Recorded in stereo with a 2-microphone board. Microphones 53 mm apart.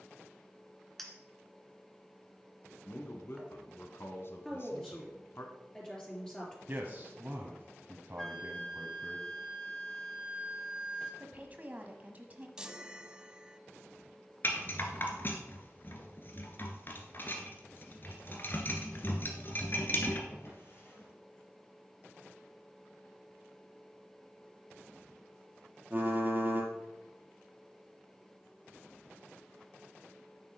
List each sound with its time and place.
1.0 s a clink: 5° left (ahead or behind), 1.8 m
2.9 s a man speaking: 50° left (ahead or behind), 1.8 m
4.5 s a woman speaking: 15° left (ahead or behind), 4 m
6.7 s a man speaking: 30° right (ahead or behind), 1.2 m
8.2 s a flute: 10° left (ahead or behind), 1.3 m
11.2 s a woman speaking: 30° right (ahead or behind), 1.1 m
12.6 s a chime: 15° right (ahead or behind), 0.7 m
14.4 s a rattle: 40° left (ahead or behind), 1.5 m
20.3 s a drawer: 50° left (ahead or behind), 3 m
25.9 s typing on a keyboard: 30° right (ahead or behind), 1.8 m